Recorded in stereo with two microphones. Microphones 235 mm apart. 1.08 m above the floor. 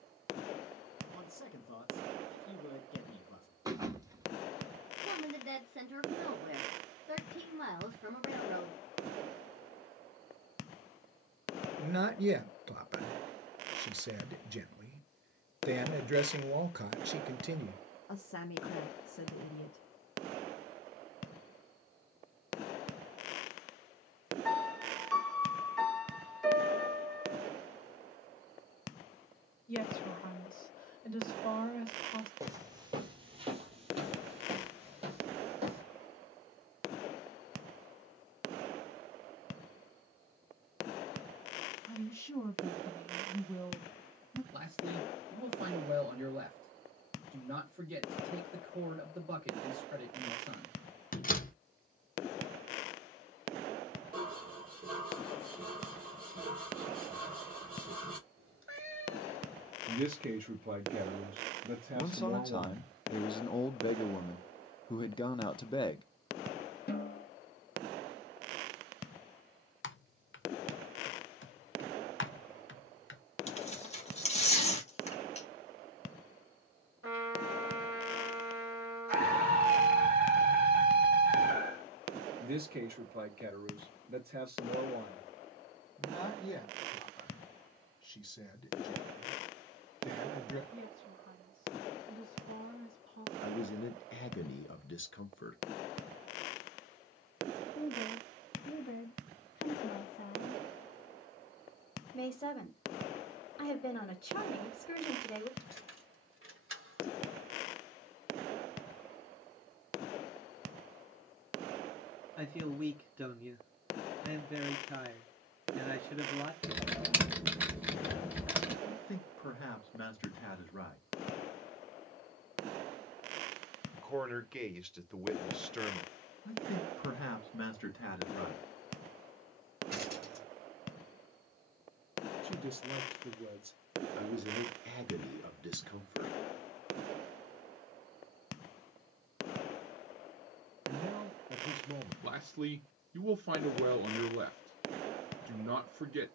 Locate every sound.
1.1 s a man speaking: 60° left (ahead or behind), 1.4 m
3.6 s a thud: 15° right (ahead or behind), 0.6 m
5.0 s a woman speaking: 55° right (ahead or behind), 1.0 m
11.8 s a man speaking: 50° right (ahead or behind), 0.6 m
18.1 s a woman speaking: 85° left, 0.5 m
24.4 s a piano: centre (ahead or behind), 1.4 m
29.7 s a woman speaking: 35° left (ahead or behind), 1.4 m
32.4 s footsteps: 15° right (ahead or behind), 1.1 m; by 35.8 s 25° right (ahead or behind), 2.0 m
41.9 s a woman speaking: 10° left (ahead or behind), 1.2 m
44.5 s a man speaking: 30° right (ahead or behind), 1.8 m
51.1 s a door slam: 35° left (ahead or behind), 0.6 m
54.1 s dishes clattering: 35° right (ahead or behind), 1.8 m
58.4 s a cat meowing: 60° right (ahead or behind), 2.0 m
59.9 s a man speaking: 35° right (ahead or behind), 1.0 m
62.0 s a man speaking: 20° left (ahead or behind), 0.5 m
66.9 s a snare drum: 45° left (ahead or behind), 0.6 m
69.8 s typing on a keyboard: 55° left (ahead or behind), 0.5 m
73.5 s tearing paper: 30° left (ahead or behind), 1.1 m
77.0 s a trumpet: 60° right (ahead or behind), 1.4 m
79.1 s a scream: 35° right (ahead or behind), 1.8 m
82.4 s a man speaking: 40° right (ahead or behind), 1.5 m
86.0 s a man speaking: 20° left (ahead or behind), 1.4 m
90.7 s a woman speaking: 60° right (ahead or behind), 1.7 m
93.4 s a man speaking: 55° left (ahead or behind), 0.6 m
97.7 s a woman speaking: 45° left (ahead or behind), 1.5 m
102.1 s a woman speaking: 30° left (ahead or behind), 1.2 m
105.6 s keys jangling: 60° right (ahead or behind), 1.3 m
112.4 s a man speaking: 10° right (ahead or behind), 0.7 m
116.6 s typing on a keyboard: 5° right (ahead or behind), 0.7 m
118.8 s a man speaking: 60° left (ahead or behind), 1.3 m
123.9 s a man speaking: 5° right (ahead or behind), 0.7 m
126.5 s a man speaking: 60° left (ahead or behind), 1.2 m
129.9 s a dropped coin: 40° right (ahead or behind), 1.9 m
132.4 s a man speaking: 25° right (ahead or behind), 0.7 m
134.2 s a man speaking: 50° right (ahead or behind), 1.1 m
140.9 s a man speaking: 30° right (ahead or behind), 0.6 m
142.2 s a man speaking: 75° right (ahead or behind), 0.5 m